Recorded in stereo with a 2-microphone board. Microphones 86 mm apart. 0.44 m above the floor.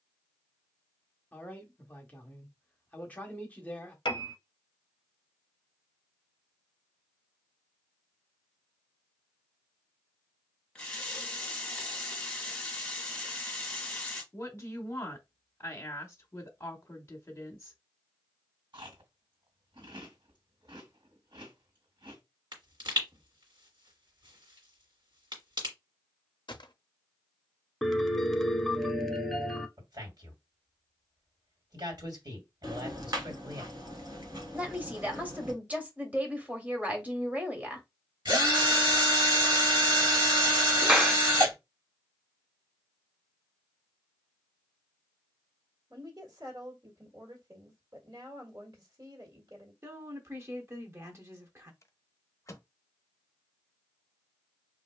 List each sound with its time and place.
1.3 s a man speaking: 20° left (ahead or behind), 1.0 m
4.0 s a piano: 70° left (ahead or behind), 0.5 m
10.8 s a running tap: 10° left (ahead or behind), 1.0 m
14.3 s a woman speaking: 25° left (ahead or behind), 0.9 m
18.7 s chewing: 65° right (ahead or behind), 2.0 m
22.5 s a pop: 75° right (ahead or behind), 1.7 m
26.5 s a gunshot: 65° left (ahead or behind), 0.5 m
27.8 s a piano: centre (ahead or behind), 0.6 m
29.8 s a man speaking: 60° right (ahead or behind), 1.9 m
32.6 s ticking: 60° right (ahead or behind), 1.1 m
34.5 s a woman speaking: 15° right (ahead or behind), 1.0 m
38.2 s a drill: 60° right (ahead or behind), 1.5 m
40.8 s a clap: 5° right (ahead or behind), 0.6 m
45.9 s a woman speaking: 50° right (ahead or behind), 1.7 m
49.8 s a woman speaking: 30° right (ahead or behind), 0.9 m
51.8 s a rattle: 35° left (ahead or behind), 0.6 m